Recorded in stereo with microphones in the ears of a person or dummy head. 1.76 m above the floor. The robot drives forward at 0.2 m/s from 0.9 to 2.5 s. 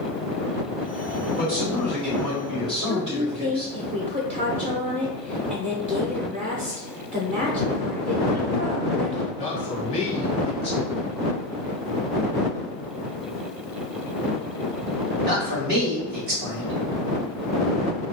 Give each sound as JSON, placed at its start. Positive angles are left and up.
{"t": 1.3, "sound": "a man speaking", "side_deg": -50, "distance_m": 1.6}
{"t": 2.9, "sound": "a woman speaking", "side_deg": -30, "distance_m": 0.7}
{"t": 9.4, "sound": "a man speaking", "side_deg": 35, "distance_m": 1.1}
{"t": 15.2, "sound": "a man speaking", "side_deg": -50, "distance_m": 1.5}